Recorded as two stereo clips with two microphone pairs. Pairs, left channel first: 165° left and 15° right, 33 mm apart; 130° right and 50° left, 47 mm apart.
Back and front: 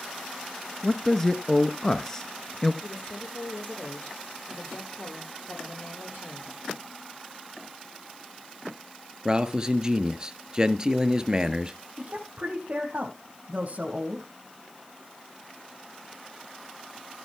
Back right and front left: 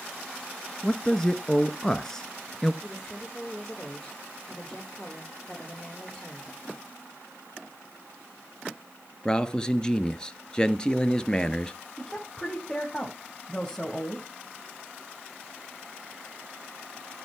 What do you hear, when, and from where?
0.8 s a man speaking: 175° right, 1.1 m
2.8 s a woman speaking: 155° left, 7 m
9.2 s a man speaking: 70° right, 1.3 m
12.0 s a woman speaking: 55° right, 4 m